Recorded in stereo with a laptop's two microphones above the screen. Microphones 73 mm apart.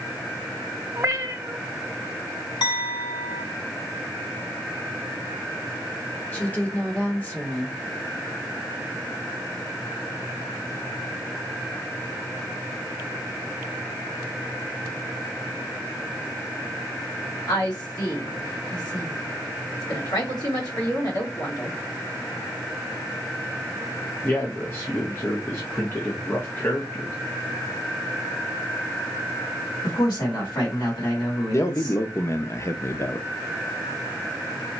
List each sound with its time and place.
0.9 s a cat meowing: 40° right (ahead or behind), 0.7 m
2.6 s a clink: 80° left, 1.2 m
6.3 s a woman speaking: 20° left (ahead or behind), 1.1 m
17.5 s a woman speaking: 70° left (ahead or behind), 2.5 m
24.2 s a man speaking: 30° left (ahead or behind), 1.0 m
29.8 s a man speaking: 80° left, 2.5 m
31.5 s a man speaking: 40° left (ahead or behind), 0.6 m